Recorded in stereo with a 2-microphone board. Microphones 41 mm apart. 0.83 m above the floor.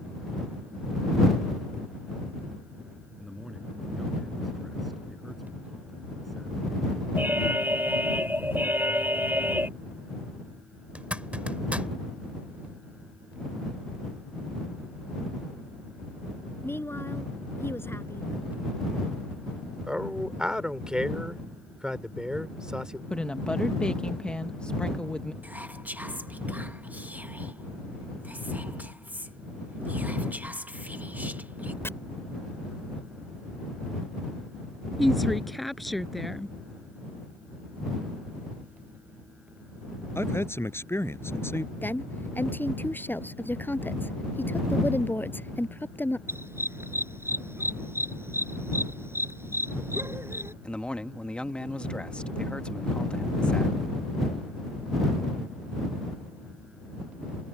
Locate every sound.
3.2 s a man speaking: 5° right (ahead or behind); by 6.7 s 5° left (ahead or behind)
7.2 s an alarm: 55° right (ahead or behind)
10.9 s a zipper: 35° right (ahead or behind)
16.6 s a woman speaking: 70° left (ahead or behind)
19.9 s a man speaking: 20° right (ahead or behind)
23.1 s a woman speaking: 25° left (ahead or behind)
25.4 s whispering: 40° right (ahead or behind)
31.8 s chopping: 75° left (ahead or behind)
35.0 s a woman speaking: centre (ahead or behind)
40.1 s a man speaking: 75° left (ahead or behind)
41.8 s a woman speaking: 50° left (ahead or behind)
46.3 s a dog barking: 85° right
50.6 s a man speaking: 25° left (ahead or behind)